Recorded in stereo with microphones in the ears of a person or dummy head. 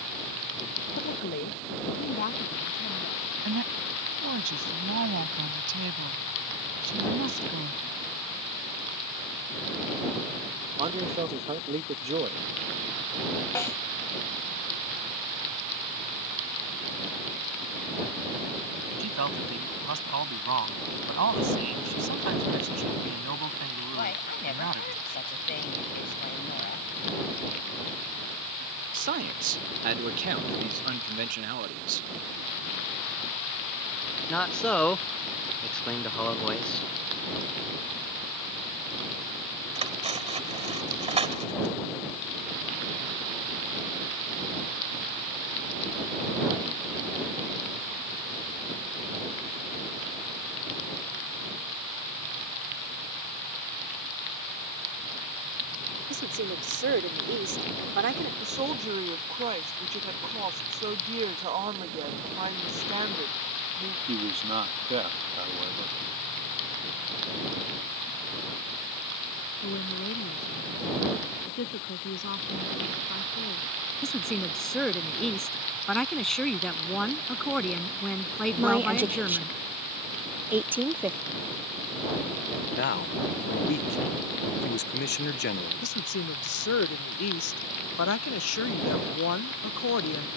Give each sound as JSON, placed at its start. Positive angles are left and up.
{"t": 1.0, "sound": "a woman speaking", "side_deg": 60}
{"t": 3.5, "sound": "a woman speaking", "side_deg": -70}
{"t": 10.8, "sound": "a man speaking", "side_deg": -30}
{"t": 13.6, "sound": "a snare drum", "side_deg": 15}
{"t": 19.0, "sound": "a man speaking", "side_deg": -90}
{"t": 23.9, "sound": "a woman speaking", "side_deg": 50}
{"t": 28.9, "sound": "a man speaking", "side_deg": -50}
{"t": 34.3, "sound": "a man speaking", "side_deg": 5}
{"t": 39.8, "sound": "cutlery clinking", "side_deg": -30}
{"t": 56.1, "sound": "a woman speaking", "side_deg": -55}
{"t": 58.4, "sound": "a woman speaking", "side_deg": -30}
{"t": 64.1, "sound": "a man speaking", "side_deg": -30}
{"t": 69.6, "sound": "a woman speaking", "side_deg": 55}
{"t": 74.0, "sound": "a woman speaking", "side_deg": 0}
{"t": 78.6, "sound": "a woman speaking", "side_deg": -10}
{"t": 82.8, "sound": "a man speaking", "side_deg": 50}
{"t": 85.8, "sound": "a woman speaking", "side_deg": 85}